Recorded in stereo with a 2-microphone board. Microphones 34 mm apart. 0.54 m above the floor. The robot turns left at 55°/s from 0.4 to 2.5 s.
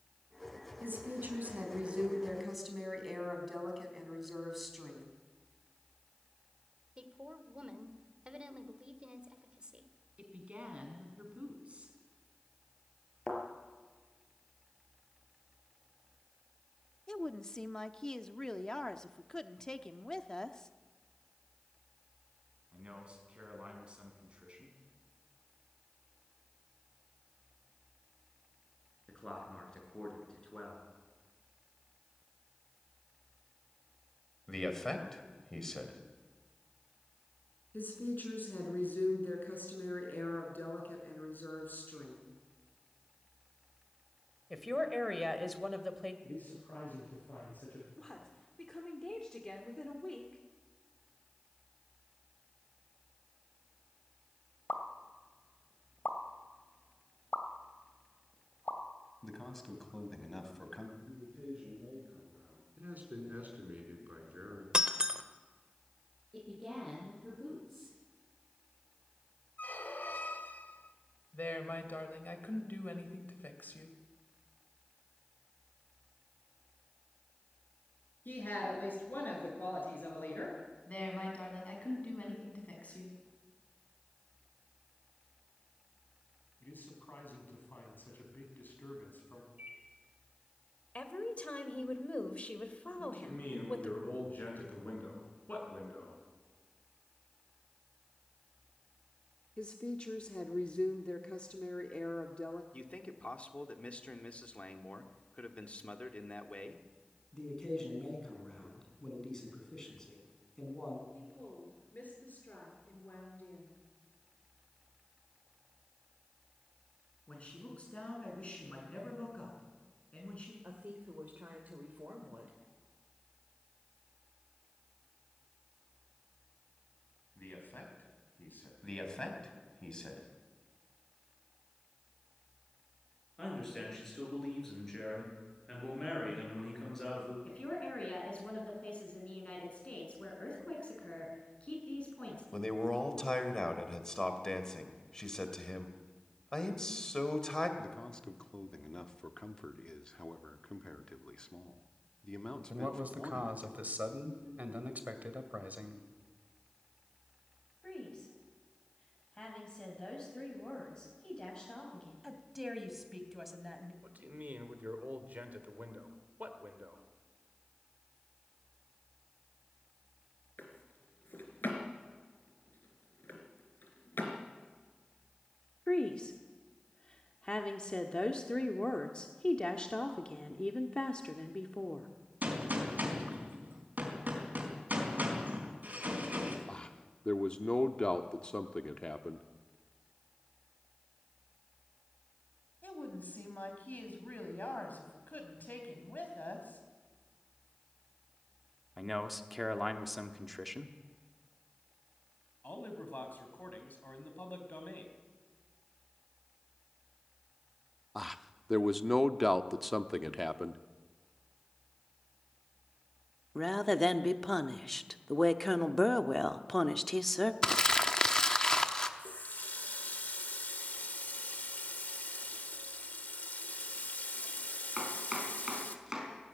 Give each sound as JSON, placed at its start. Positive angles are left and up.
{"t": 0.8, "sound": "a woman speaking", "azimuth_deg": -85, "distance_m": 4.0}
{"t": 7.0, "sound": "a woman speaking", "side_deg": -30, "distance_m": 1.8}
{"t": 10.2, "sound": "a woman speaking", "side_deg": -40, "distance_m": 4.5}
{"t": 13.3, "sound": "a thud", "side_deg": 30, "distance_m": 4.0}
{"t": 17.1, "sound": "a woman speaking", "side_deg": 20, "distance_m": 0.7}
{"t": 22.7, "sound": "a man speaking", "side_deg": -30, "distance_m": 5.5}
{"t": 29.1, "sound": "a man speaking", "side_deg": 25, "distance_m": 6.0}
{"t": 34.5, "sound": "a man speaking", "side_deg": 15, "distance_m": 3.0}
{"t": 37.7, "sound": "a woman speaking", "side_deg": 70, "distance_m": 5.5}
{"t": 44.5, "sound": "a woman speaking", "side_deg": 0, "distance_m": 2.0}
{"t": 46.2, "sound": "a man speaking", "side_deg": 70, "distance_m": 8.0}
{"t": 48.0, "sound": "a woman speaking", "side_deg": 20, "distance_m": 1.7}
{"t": 54.7, "sound": "a pop", "side_deg": 70, "distance_m": 2.0}
{"t": 59.2, "sound": "a man speaking", "side_deg": 10, "distance_m": 3.5}
{"t": 61.0, "sound": "a man speaking", "side_deg": -15, "distance_m": 6.0}
{"t": 62.8, "sound": "a man speaking", "side_deg": -60, "distance_m": 6.0}
{"t": 64.7, "sound": "breaking glass", "side_deg": -25, "distance_m": 1.2}
{"t": 66.3, "sound": "a woman speaking", "side_deg": 15, "distance_m": 7.5}
{"t": 69.6, "sound": "a squeak", "side_deg": 75, "distance_m": 1.3}
{"t": 71.3, "sound": "a woman speaking", "side_deg": 70, "distance_m": 2.5}
{"t": 78.2, "sound": "a woman speaking", "side_deg": 80, "distance_m": 7.0}
{"t": 80.9, "sound": "a woman speaking", "side_deg": 45, "distance_m": 5.5}
{"t": 86.6, "sound": "a man speaking", "side_deg": 70, "distance_m": 5.5}
{"t": 89.6, "sound": "a microwave", "side_deg": -60, "distance_m": 4.0}
{"t": 91.0, "sound": "a woman speaking", "side_deg": 45, "distance_m": 2.0}
{"t": 93.0, "sound": "a man speaking", "side_deg": 65, "distance_m": 7.5}
{"t": 99.6, "sound": "a woman speaking", "side_deg": 40, "distance_m": 1.2}
{"t": 102.7, "sound": "a man speaking", "side_deg": 40, "distance_m": 1.5}
{"t": 107.3, "sound": "a man speaking", "side_deg": 20, "distance_m": 5.5}
{"t": 111.1, "sound": "a woman speaking", "side_deg": 60, "distance_m": 8.5}
{"t": 117.3, "sound": "a man speaking", "side_deg": 40, "distance_m": 7.5}
{"t": 120.6, "sound": "a woman speaking", "side_deg": -60, "distance_m": 2.5}
{"t": 127.3, "sound": "a man speaking", "side_deg": 75, "distance_m": 5.0}
{"t": 128.8, "sound": "a man speaking", "side_deg": 25, "distance_m": 4.0}
{"t": 133.4, "sound": "a man speaking", "side_deg": 15, "distance_m": 9.5}
{"t": 137.4, "sound": "a woman speaking", "side_deg": 40, "distance_m": 6.5}
{"t": 142.5, "sound": "a man speaking", "side_deg": 20, "distance_m": 2.0}
{"t": 147.8, "sound": "a man speaking", "side_deg": 25, "distance_m": 1.1}
{"t": 152.7, "sound": "a man speaking", "side_deg": -55, "distance_m": 2.0}
{"t": 157.8, "sound": "a woman speaking", "side_deg": 30, "distance_m": 4.0}
{"t": 162.2, "sound": "a woman speaking", "side_deg": -5, "distance_m": 3.0}
{"t": 164.0, "sound": "a man speaking", "side_deg": -60, "distance_m": 2.0}
{"t": 170.6, "sound": "a drawer", "side_deg": 85, "distance_m": 3.5}
{"t": 175.9, "sound": "a woman speaking", "side_deg": 35, "distance_m": 1.2}
{"t": 182.4, "sound": "a gunshot", "side_deg": -60, "distance_m": 4.5}
{"t": 186.7, "sound": "a man speaking", "side_deg": 30, "distance_m": 0.8}
{"t": 192.8, "sound": "a woman speaking", "side_deg": 65, "distance_m": 3.5}
{"t": 199.0, "sound": "a man speaking", "side_deg": -5, "distance_m": 1.2}
{"t": 202.6, "sound": "a man speaking", "side_deg": 65, "distance_m": 3.0}
{"t": 208.2, "sound": "a man speaking", "side_deg": -5, "distance_m": 0.7}
{"t": 213.6, "sound": "a woman speaking", "side_deg": 5, "distance_m": 0.8}
{"t": 217.6, "sound": "crumpling", "side_deg": 20, "distance_m": 0.8}
{"t": 219.2, "sound": "a running tap", "side_deg": 60, "distance_m": 1.2}
{"t": 225.0, "sound": "chopping", "side_deg": -10, "distance_m": 5.0}